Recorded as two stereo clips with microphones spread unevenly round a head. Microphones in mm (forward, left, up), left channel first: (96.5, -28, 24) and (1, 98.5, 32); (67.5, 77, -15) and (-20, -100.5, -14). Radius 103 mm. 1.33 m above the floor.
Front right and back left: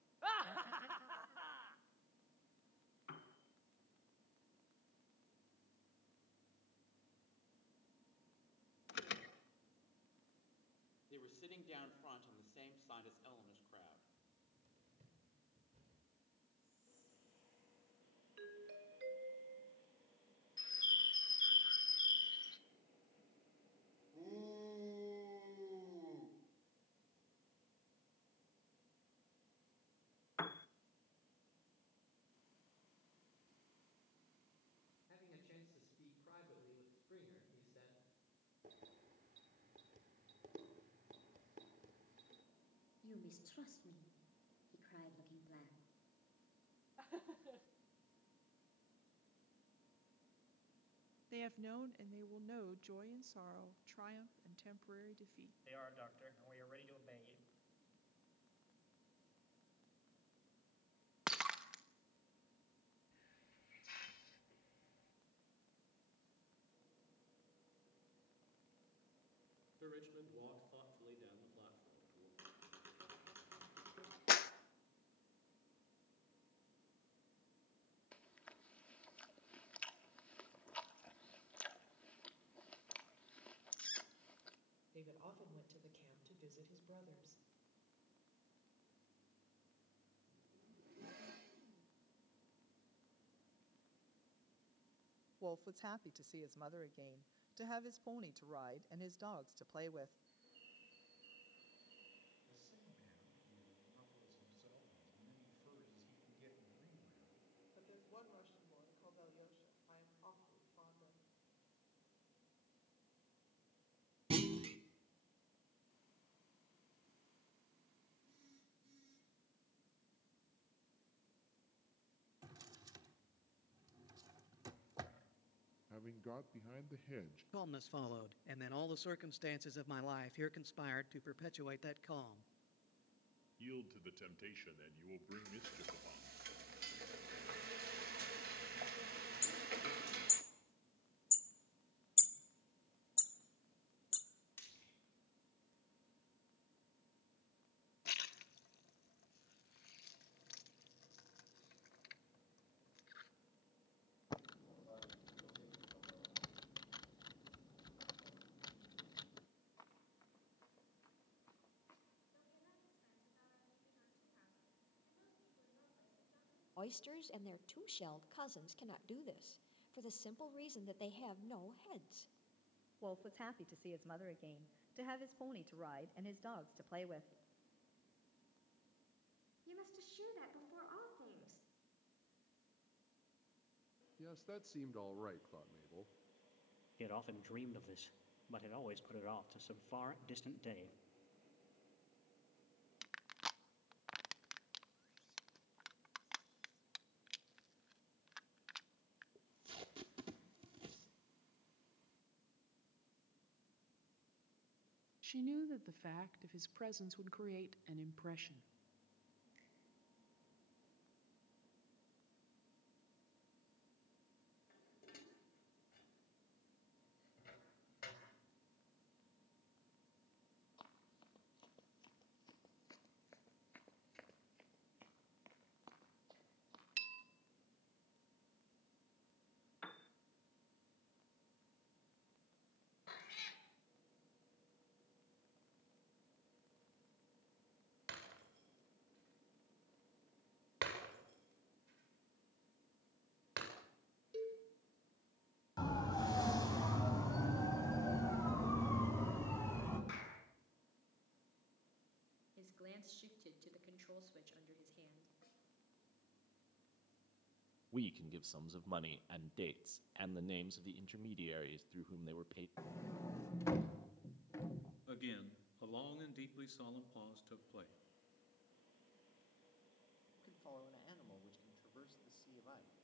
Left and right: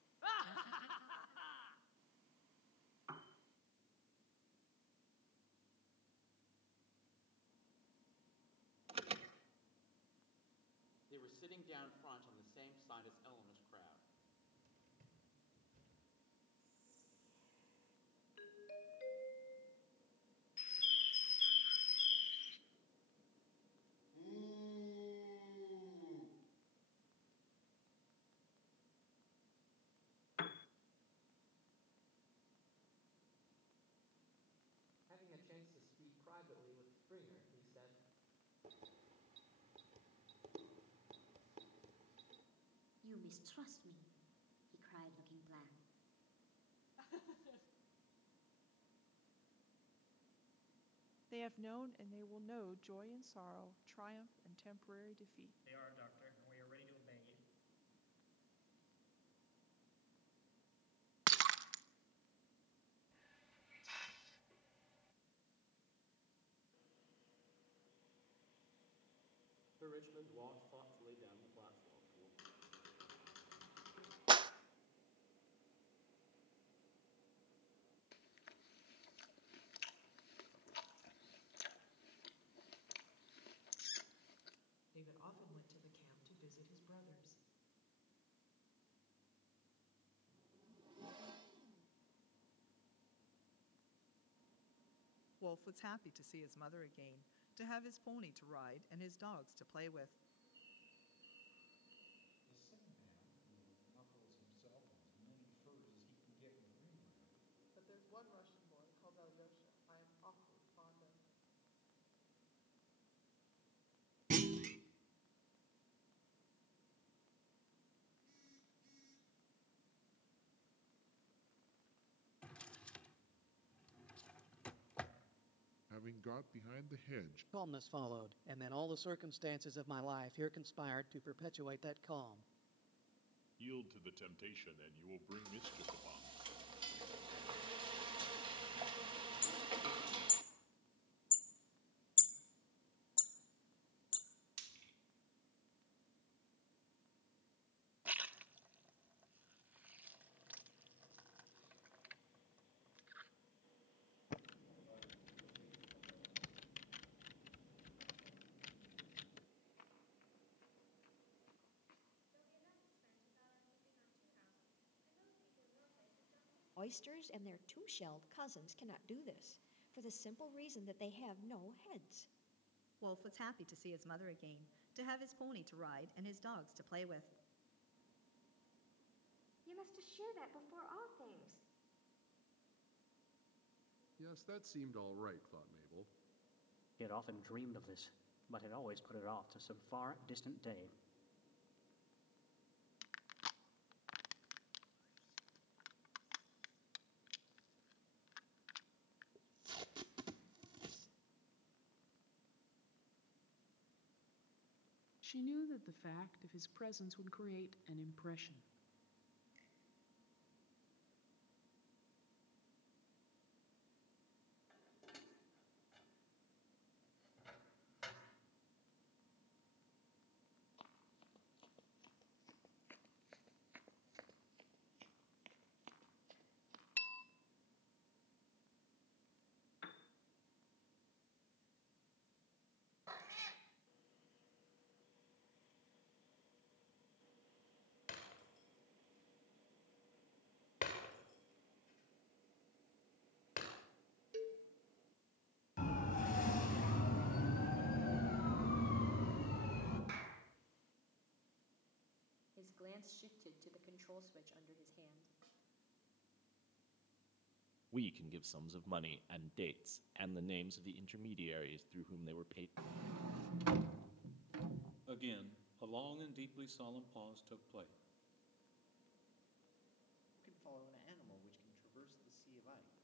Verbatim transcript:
They were sitting down front on the same side as Eleanor's crowd. Having a chance to speak privately with Springer, he said, "You mistrust me," he cried, looking blank. They have known and they will know joy and sorrow, triumph and temporary defeat. They are, Doctor, and we are ready to obey you. Sir Richmond walked thoughtfully down the platform toward the... David often went to the camp to visit his brothers. Wolf was happy to see his mother again, to have his pony to ride and his dogs to play with. The same man who ruffles himself as many furs as he can get in Greenland. But there's one Russian boy called Alyosha I am awfully fond of. Having got behind the hedge, calmness followed, and then all the circumstances of my life here conspired to perpetuate that calm. Yield to the temptation, and you will bring mischief upon Oysters and their two-shelled cousins cannot do this, for the simple reason that they have no heads. Wolf was happy to see his mother again, to have his pony to ride and his dogs to play with. You must assure that before all things. Yes, that seemed all right, thought Mabel. He had often dreamed of this, but had always put it off to some far distant day. She knew that the fact of his presence would create an impression. His glance shifted to the control switch under his hand. We can give sums of money and dates and the names of the intermediaries through whom they were paid. Again, a long and deeply solemn pause took place. Who can follow an animal which can traverse the sea of ice?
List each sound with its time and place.
0.2 s laughter: 40° left, 0.6 m; by 1.8 s 55° left, 3 m
3.1 s a piano: 45° right, 2 m
8.9 s an alarm: 55° right, 1.9 m
11.1 s a woman speaking: 5° right, 4.5 m
14.2 s a cupboard door: 170° right, 5.5 m
16.6 s whispering: 145° right, 9 m
18.4 s a doorbell: 115° left, 3.5 m
20.6 s a bird: 10° left, 1.6 m
24.1 s a shout: 55° left, 7 m
30.4 s a piano: 20° left, 0.6 m
35.1 s a man speaking: 40° right, 6 m
38.6 s keys jangling: 175° right, 2.5 m
43.0 s a woman speaking: 100° right, 3.5 m
47.0 s laughter: 45° left, 1.1 m
51.3 s a woman speaking: 155° left, 0.5 m
55.6 s a man speaking: 30° left, 6 m
61.3 s breaking glass: 145° right, 1.0 m
63.1 s a hiss: 25° right, 1.5 m
69.8 s a man speaking: 165° left, 4.5 m
72.4 s tapping: 55° left, 5.5 m
74.3 s a clap: 55° right, 0.7 m
78.1 s chewing: 30° left, 1.4 m
84.9 s a woman speaking: 85° left, 6.5 m
90.3 s a zipper: 175° left, 1.2 m
95.4 s a woman speaking: 65° left, 0.6 m
100.3 s a bird: 170° left, 8.5 m
102.5 s a man speaking: 130° left, 7 m
107.8 s a woman speaking: 5° right, 6 m
114.3 s a clunk: 170° right, 1.2 m
118.2 s a phone buzzing: 170° right, 9 m
122.4 s a drawer: 140° left, 1.0 m
125.9 s a man speaking: 145° right, 0.6 m
127.5 s a man speaking: 50° right, 0.5 m
133.6 s a man speaking: straight behind, 1.1 m
135.3 s frying: 175° left, 1.5 m
139.4 s hammering: straight ahead, 1.7 m
144.6 s frying: 130° right, 4 m
148.1 s a splash: 35° right, 0.7 m
154.3 s typing on a keyboard: 10° left, 0.6 m
159.8 s running footsteps: 15° left, 9.5 m; by 162.0 s 25° left, 9 m
162.3 s a woman speaking: 70° right, 7.5 m
166.8 s a woman speaking: 5° left, 1.3 m
173.0 s a woman speaking: 150° right, 1.2 m
179.7 s a woman speaking: 160° left, 4.5 m
184.2 s a man speaking: 140° right, 0.8 m
187.0 s a man speaking: 5° right, 1.6 m
193.0 s crushing: 40° left, 0.6 m
199.3 s tape being pulled: straight behind, 1.1 m
205.2 s a woman speaking: 105° left, 1.0 m
209.6 s a finger snap: 165° left, 6.5 m
214.7 s dishes clattering: 25° right, 6 m
220.8 s running footsteps: 5° left, 2.5 m; by 226.9 s 165° right, 3 m
227.0 s a bell: 140° left, 1.0 m
229.8 s a piano: 30° left, 1.4 m
233.1 s a cat meowing: 40° right, 2 m
238.1 s breaking glass: 120° left, 8.5 m
244.3 s a cowbell: 170° right, 3 m
245.8 s a siren: 10° left, 8.5 m; by 250.0 s 25° left, 10.5 m
250.1 s a clap: 80° right, 10 m
252.6 s a woman speaking: 165° left, 3 m
255.4 s a snare drum: 100° right, 4.5 m
257.9 s a man speaking: 175° right, 0.5 m
262.8 s a sliding door: 125° right, 1.4 m
265.1 s a man speaking: 55° right, 2 m
270.4 s a man speaking: 5° left, 3 m